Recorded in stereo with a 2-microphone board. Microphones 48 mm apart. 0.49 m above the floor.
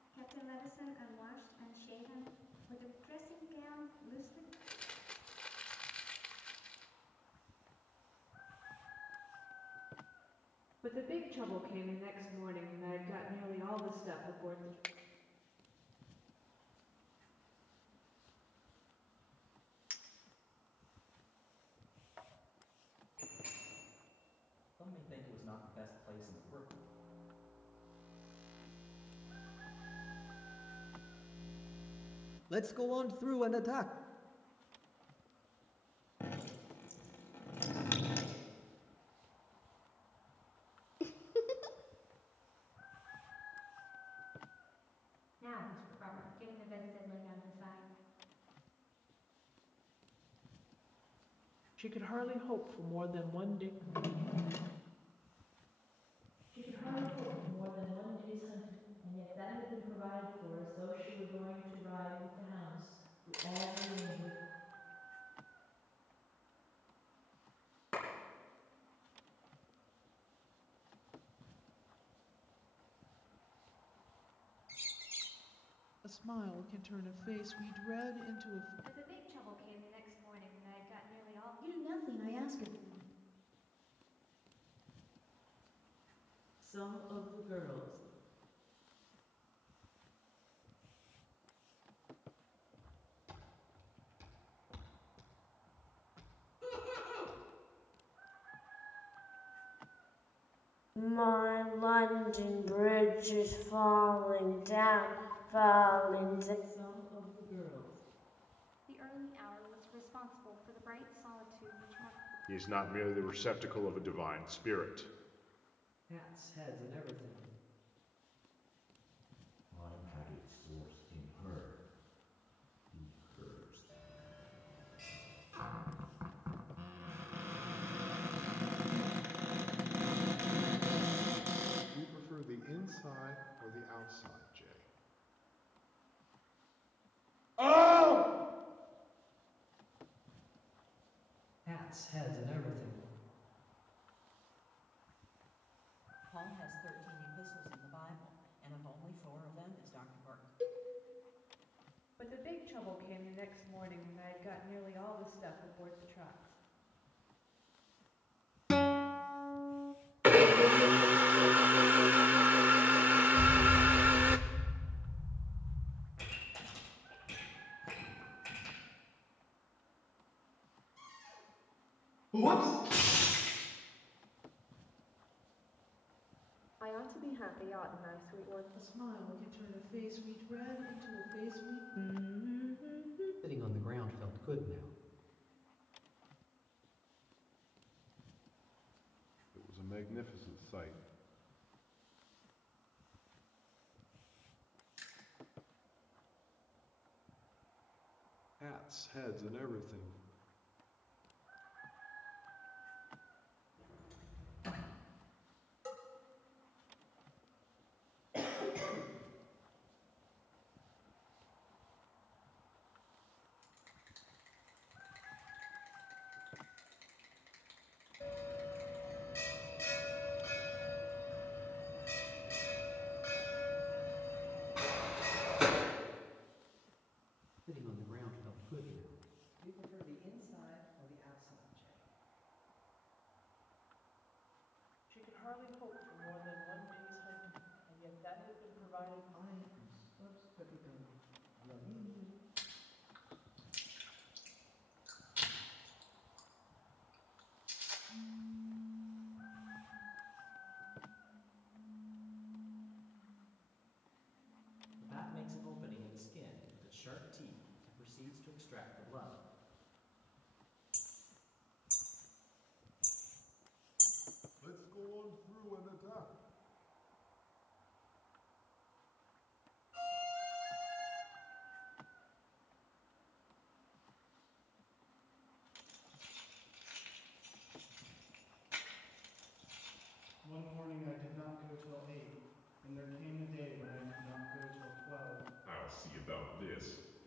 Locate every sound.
0.1 s a woman speaking: 70° left (ahead or behind), 3 m
4.5 s crumpling: 25° left (ahead or behind), 0.8 m
10.8 s a woman speaking: 70° right (ahead or behind), 4.5 m
14.8 s a finger snap: 25° left (ahead or behind), 0.6 m
19.9 s a clink: 35° right (ahead or behind), 0.7 m
23.2 s a bicycle bell: 35° right (ahead or behind), 6.5 m
24.8 s a man speaking: 30° left (ahead or behind), 2 m
26.7 s a microwave: 35° right (ahead or behind), 0.9 m
32.5 s a man speaking: 10° left (ahead or behind), 0.7 m
36.2 s dripping: 55° left (ahead or behind), 1.5 m
41.0 s a giggle: 60° left (ahead or behind), 0.5 m
45.4 s a woman speaking: 15° right (ahead or behind), 5.5 m
51.8 s a woman speaking: 15° right (ahead or behind), 1.0 m
53.8 s a drawer: 80° left, 0.6 m
56.5 s a woman speaking: 35° right (ahead or behind), 6.5 m
63.3 s a camera shutter: 50° right (ahead or behind), 1.1 m
67.9 s a clap: 20° left (ahead or behind), 4.5 m
74.7 s a bird: 60° right (ahead or behind), 0.7 m
76.0 s a woman speaking: 5° left (ahead or behind), 0.7 m
78.8 s a woman speaking: 60° right (ahead or behind), 4 m
81.6 s a woman speaking: 65° right (ahead or behind), 3 m
86.6 s a woman speaking: 5° left (ahead or behind), 5.5 m
92.7 s footsteps: 65° right (ahead or behind), 5 m; by 97.4 s 55° right (ahead or behind), 3 m
96.6 s laughter: 5° right (ahead or behind), 8 m
101.0 s singing: 80° left, 0.9 m
106.6 s a woman speaking: 65° left (ahead or behind), 5.5 m
108.9 s a woman speaking: 30° right (ahead or behind), 1.7 m
112.5 s a man speaking: 15° left (ahead or behind), 0.9 m
116.1 s a man speaking: 55° right (ahead or behind), 6.5 m
119.7 s a man speaking: 65° left (ahead or behind), 5 m
123.9 s a bell: 5° right (ahead or behind), 4.5 m
125.5 s a cupboard door: 85° right, 1.4 m
131.9 s a man speaking: 35° right (ahead or behind), 1.4 m
137.6 s a scream: 50° right (ahead or behind), 2 m
141.7 s a man speaking: centre (ahead or behind), 3.5 m
146.3 s a woman speaking: 25° left (ahead or behind), 2.5 m
150.6 s a cowbell: 25° right (ahead or behind), 1.9 m
152.2 s a woman speaking: 60° left (ahead or behind), 1.8 m
158.7 s a guitar: 10° left (ahead or behind), 0.6 m
160.2 s a blender: 45° right (ahead or behind), 0.6 m
163.4 s an explosion: 65° right (ahead or behind), 1.8 m
166.2 s a pop: centre (ahead or behind), 7 m
171.0 s a cupboard door: 5° left (ahead or behind), 6 m
172.3 s breaking glass: 10° left (ahead or behind), 5.5 m
176.8 s a woman speaking: 40° left (ahead or behind), 1.4 m
178.8 s a woman speaking: 60° right (ahead or behind), 7.5 m
181.9 s singing: 30° left (ahead or behind), 1.6 m
183.4 s a man speaking: 45° right (ahead or behind), 2 m
189.5 s a man speaking: 40° left (ahead or behind), 1.0 m
195.0 s chewing: 75° right (ahead or behind), 2 m
198.6 s a man speaking: 10° right (ahead or behind), 1.0 m
203.8 s a sliding door: 10° left (ahead or behind), 7.5 m
205.8 s a bell: 70° right (ahead or behind), 2.5 m
208.3 s a cough: 40° right (ahead or behind), 2.5 m
213.6 s a finger snap: 55° right (ahead or behind), 2.5 m
218.2 s a bell: 80° left, 0.9 m
224.8 s a sliding door: 15° right (ahead or behind), 2.5 m
227.7 s a man speaking: 70° right (ahead or behind), 3.5 m
229.6 s a man speaking: 35° right (ahead or behind), 7.5 m
235.1 s a woman speaking: 50° left (ahead or behind), 2.5 m
239.3 s a man speaking: 75° right (ahead or behind), 3.5 m
242.6 s chewing: 45° right (ahead or behind), 2.0 m
248.1 s a pop: 15° right (ahead or behind), 0.8 m
255.0 s a man speaking: 5° left (ahead or behind), 5.5 m
260.9 s hammering: 40° right (ahead or behind), 1.9 m
264.6 s a man speaking: 60° left (ahead or behind), 1.7 m
269.9 s a violin: 65° right (ahead or behind), 2 m
275.8 s keys jangling: 60° right (ahead or behind), 2.0 m
280.4 s a man speaking: 25° right (ahead or behind), 6.5 m
285.6 s a man speaking: 15° left (ahead or behind), 6 m